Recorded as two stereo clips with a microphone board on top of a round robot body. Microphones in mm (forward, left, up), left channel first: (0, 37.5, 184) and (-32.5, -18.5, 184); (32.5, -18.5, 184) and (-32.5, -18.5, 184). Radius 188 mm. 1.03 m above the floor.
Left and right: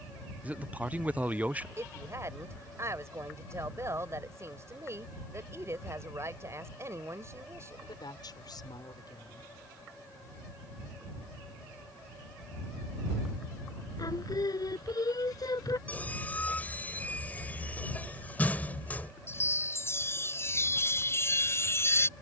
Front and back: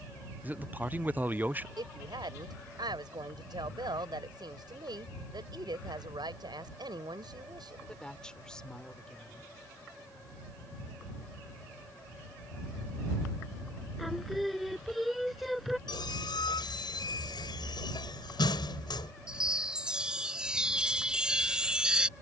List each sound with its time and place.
0.4 s a man speaking: 160° right
1.8 s a woman speaking: 170° right
7.9 s a woman speaking: 80° left
14.0 s singing: 90° left
15.9 s a squeak: 10° right
19.3 s a chime: 105° left